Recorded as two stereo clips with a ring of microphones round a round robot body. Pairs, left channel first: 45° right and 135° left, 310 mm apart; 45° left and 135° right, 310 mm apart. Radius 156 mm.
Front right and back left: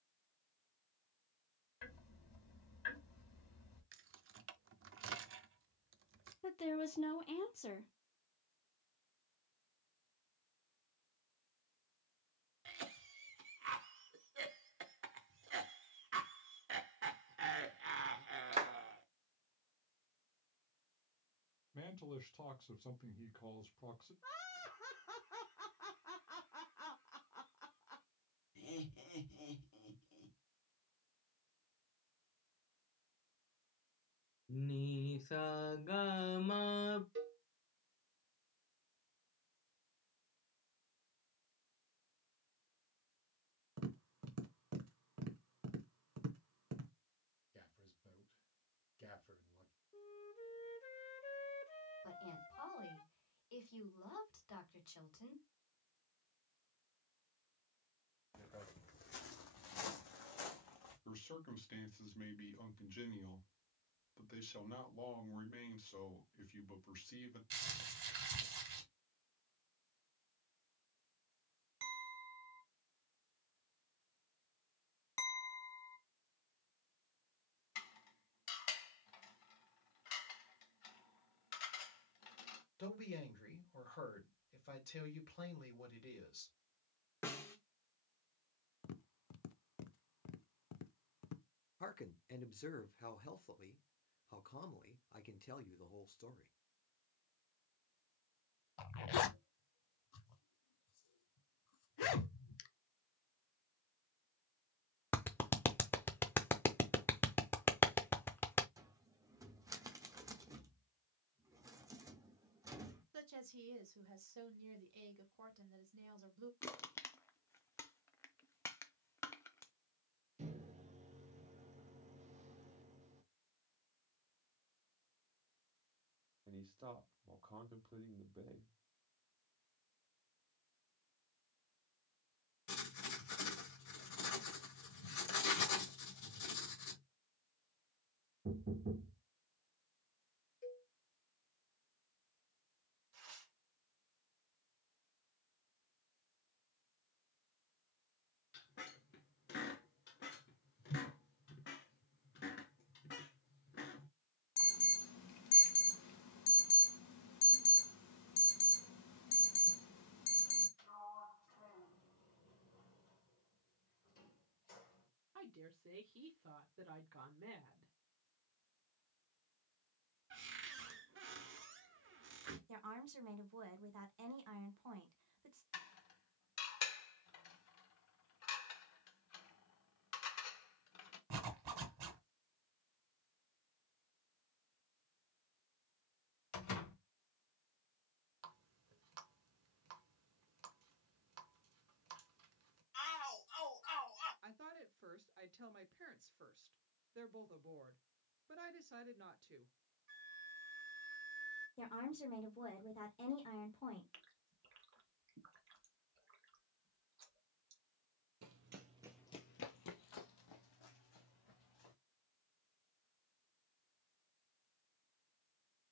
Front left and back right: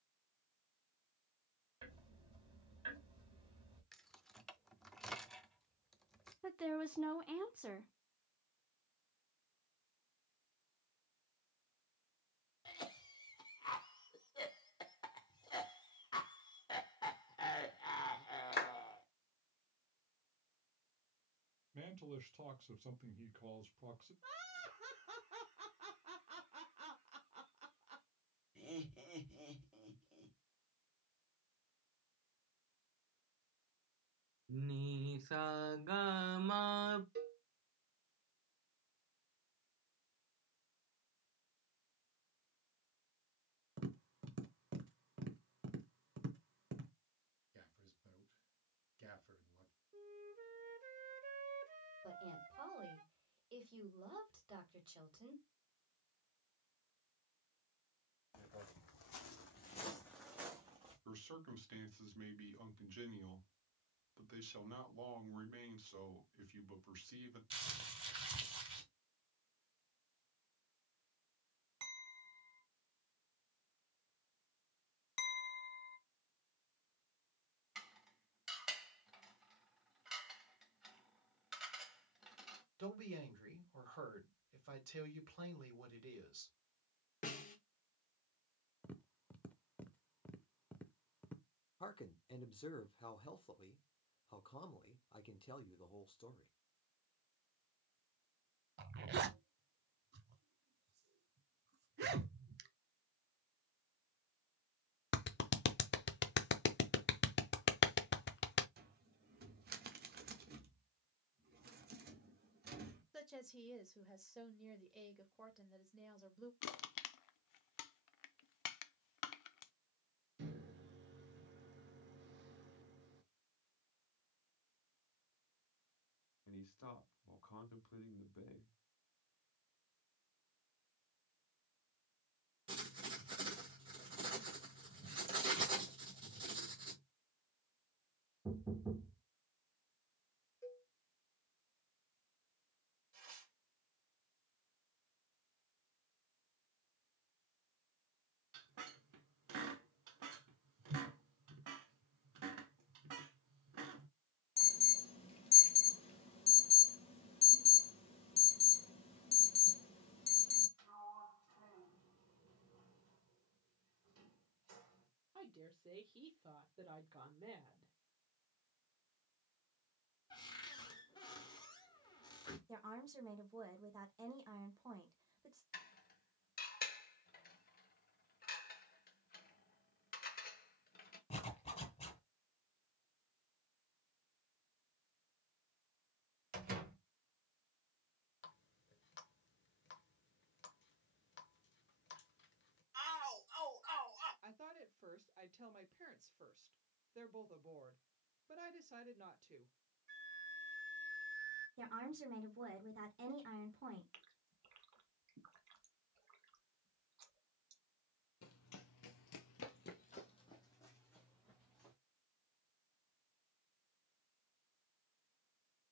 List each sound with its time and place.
1.8 s ticking: 60° right, 2.5 m
3.9 s keys jangling: 135° left, 0.6 m
6.4 s a woman speaking: 60° right, 0.9 m
12.7 s a cough: 115° left, 1.0 m
18.5 s a clap: 80° left, 1.3 m
21.7 s a man speaking: 105° right, 1.3 m
24.2 s laughter: 110° right, 1.2 m
28.6 s laughter: 50° right, 2 m
34.5 s singing: 110° right, 0.8 m
37.1 s a cowbell: 175° left, 1.1 m
43.8 s tapping: 175° left, 1.1 m
47.5 s a man speaking: 115° right, 2.5 m
49.9 s a flute: 95° right, 0.9 m
52.0 s a woman speaking: 60° right, 2.5 m
58.3 s footsteps: 45° left, 1.7 m; by 61.0 s 60° right, 2 m
61.0 s a man speaking: 105° right, 2.5 m
67.5 s crumpling: 150° left, 2.5 m
71.8 s a clink: 175° right, 1.8 m
75.2 s a clink: 25° left, 0.5 m
77.8 s dishes clattering: 45° right, 1.4 m
82.8 s a man speaking: 100° right, 2.5 m
87.2 s a snare drum: 25° left, 1.2 m
88.8 s tapping: 40° right, 0.6 m
91.8 s a man speaking: 15° right, 0.8 m
98.8 s a zipper: 75° right, 0.6 m
105.1 s a clap: 35° left, 0.6 m
108.8 s a cupboard door: 155° right, 1.0 m
113.1 s a woman speaking: 135° left, 1.6 m
116.6 s crushing: 35° left, 0.6 m
120.4 s a microwave: 170° right, 0.8 m
126.5 s a man speaking: 65° left, 1.7 m
132.7 s writing: 60° right, 2 m
138.4 s knocking: 150° left, 0.7 m
140.6 s a cowbell: 25° right, 1.0 m
143.1 s tearing paper: 165° left, 2 m
148.5 s a squeak: 105° right, 0.9 m
154.6 s an alarm: 25° right, 1.1 m
160.8 s a sliding door: 105° right, 3 m
165.3 s a woman speaking: 160° left, 1.1 m
170.3 s a cupboard door: 115° left, 0.9 m
172.7 s a woman speaking: 150° left, 1.5 m
175.7 s dishes clattering: 15° right, 0.9 m
181.3 s a zipper: 115° left, 1.6 m
186.5 s a door slam: 75° right, 2.0 m
188.4 s a running tap: 95° left, 0.9 m
192.9 s a shout: 55° right, 3 m
194.4 s a woman speaking: 170° left, 1.0 m
200.1 s a flute: 155° left, 1.9 m
201.8 s a woman speaking: 110° right, 1.7 m
204.1 s a gasp: 175° right, 1.6 m
208.4 s running footsteps: 90° left, 0.9 m; by 211.9 s 45° right, 2.5 m